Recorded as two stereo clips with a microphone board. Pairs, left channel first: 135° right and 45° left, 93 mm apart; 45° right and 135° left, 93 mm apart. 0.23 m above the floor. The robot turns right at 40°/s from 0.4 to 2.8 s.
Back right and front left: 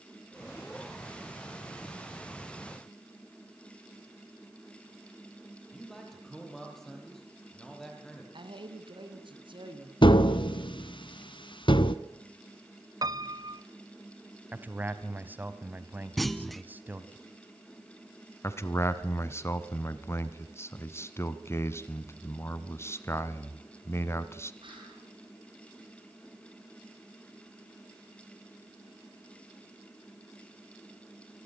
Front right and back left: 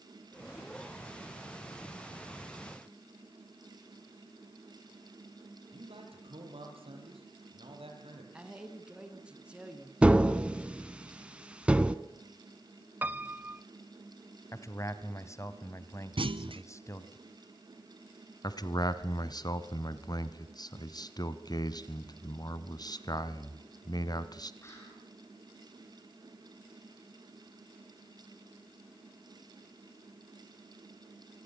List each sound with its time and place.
5.7 s a man speaking: 140° left, 6 m
8.3 s a man speaking: 60° left, 3 m
10.0 s tapping: 150° right, 1.0 m
13.0 s a piano: 75° left, 0.7 m
14.5 s a man speaking: 10° right, 1.5 m
16.2 s a clunk: 135° left, 1.0 m
18.4 s a man speaking: 80° right, 1.6 m
24.6 s whispering: 20° left, 9 m